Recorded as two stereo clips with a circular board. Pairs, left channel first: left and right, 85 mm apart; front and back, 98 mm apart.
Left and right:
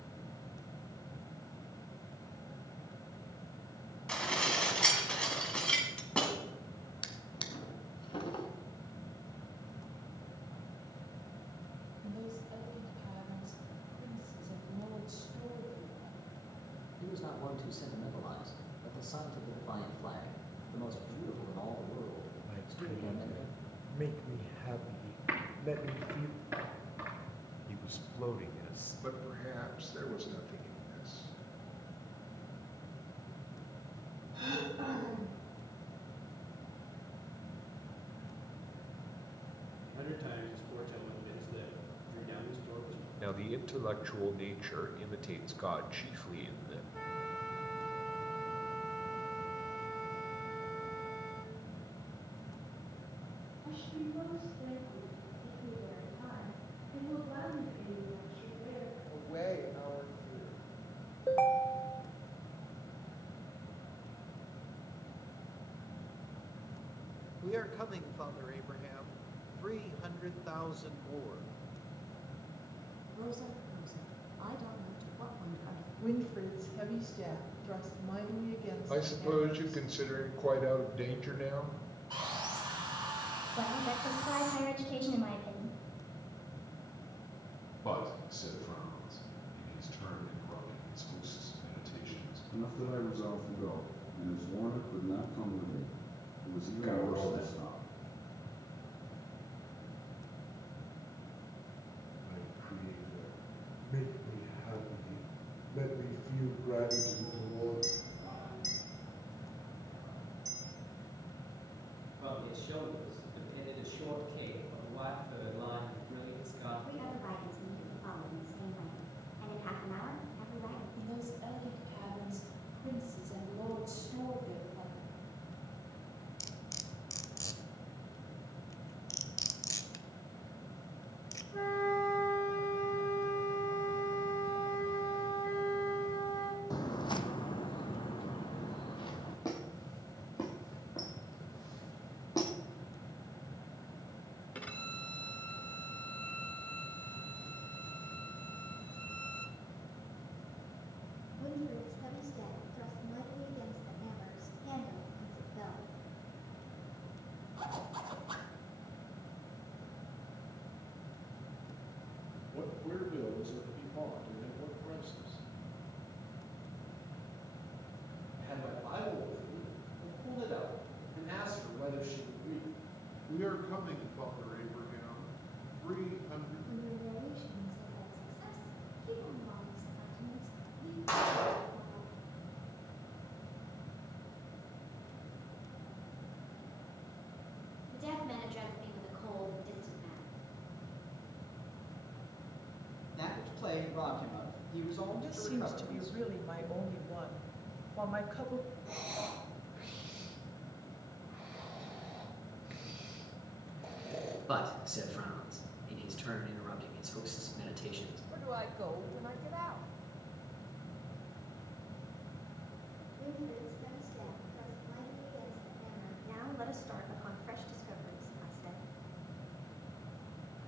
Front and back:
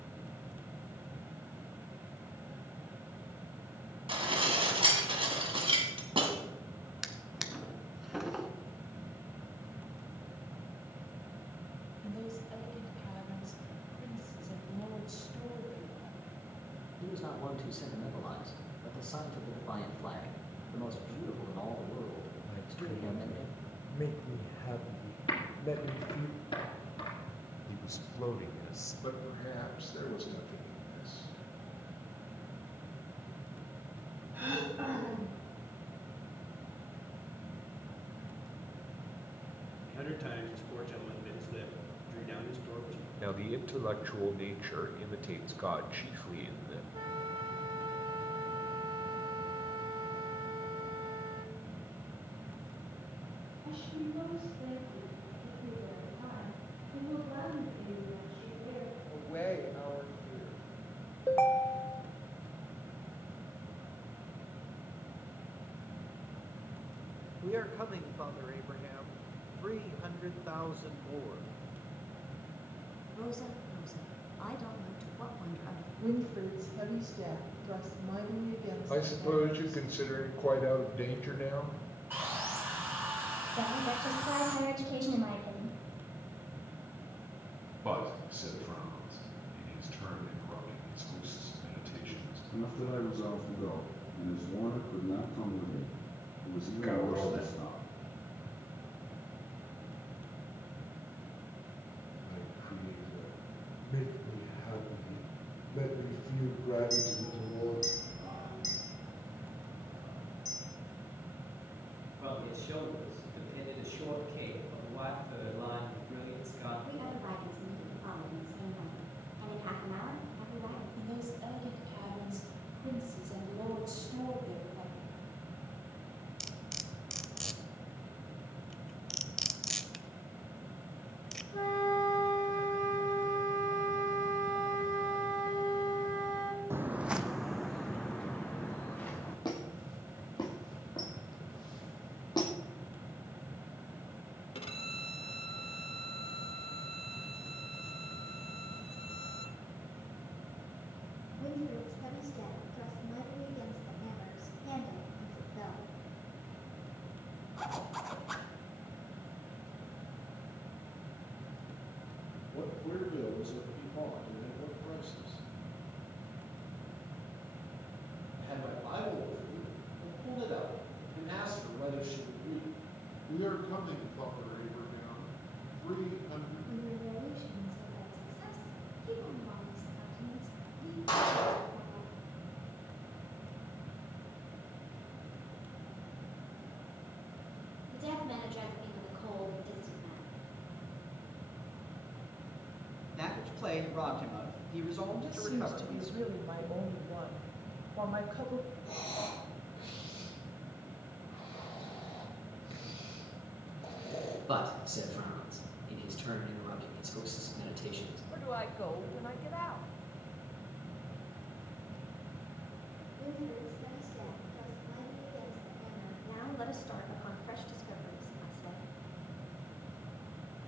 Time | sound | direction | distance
4.1 | dishes clattering | 170° left | 1.8 m
7.0 | a drawer | 95° left | 1.1 m
12.0 | a woman speaking | 85° right | 2.0 m
17.0 | a man speaking | 75° left | 3.5 m
22.5 | a man speaking | 15° right | 0.9 m
25.3 | typing on a keyboard | 25° right | 3.5 m
27.7 | a man speaking | 35° left | 1.1 m
29.0 | a man speaking | 10° right | 3.5 m
34.3 | throat clearing | 115° right | 4.5 m
39.9 | a man speaking | 85° right | 3.5 m
43.2 | a man speaking | 145° right | 1.0 m
46.9 | a flute | 175° right | 0.6 m
53.6 | a woman speaking | 170° right | 7.5 m
59.1 | a woman speaking | 65° left | 1.9 m
61.3 | a ringtone | 45° left | 0.7 m
67.4 | a man speaking | 175° left | 0.9 m
73.2 | a woman speaking | 80° right | 2.5 m
76.0 | a woman speaking | 170° left | 1.6 m
78.9 | a man speaking | 20° right | 1.2 m
82.1 | sawing | 110° right | 3 m
83.6 | a woman speaking | 155° left | 1.6 m
87.8 | a man speaking | 110° left | 1.9 m
92.5 | a man speaking | 40° left | 3 m
96.8 | a man speaking | 100° left | 4 m
102.2 | a man speaking | 45° left | 4.5 m
106.9 | a clink | 135° right | 8.5 m
112.2 | a man speaking | 125° right | 6 m
116.8 | a woman speaking | 145° left | 3.5 m
121.0 | a woman speaking | 140° right | 8 m
126.4 | cutlery clinking | 80° left | 0.6 m
131.5 | a flute | 35° left | 4 m
136.7 | footsteps | 120° left | 0.6 m
139.4 | a squeak | 45° left | 3 m
144.6 | a violin | 15° left | 0.8 m
151.4 | a woman speaking | 50° left | 6.5 m
157.6 | a zipper | 90° right | 1.5 m
162.5 | a man speaking | 15° left | 6.5 m
168.4 | a man speaking | 150° right | 7.5 m
173.3 | a man speaking | 20° left | 4 m
176.7 | a woman speaking | 125° right | 5 m
181.1 | a gunshot | 30° left | 4.5 m
187.9 | a woman speaking | 175° right | 8 m
193.2 | a man speaking | 100° left | 3.5 m
195.1 | a woman speaking | 175° right | 1.6 m
198.8 | breathing | 10° right | 4 m
204.5 | a man speaking | 170° right | 3.5 m
208.3 | a woman speaking | 60° right | 1.3 m
213.2 | a woman speaking | 135° right | 8 m
216.2 | a woman speaking | 35° right | 2.5 m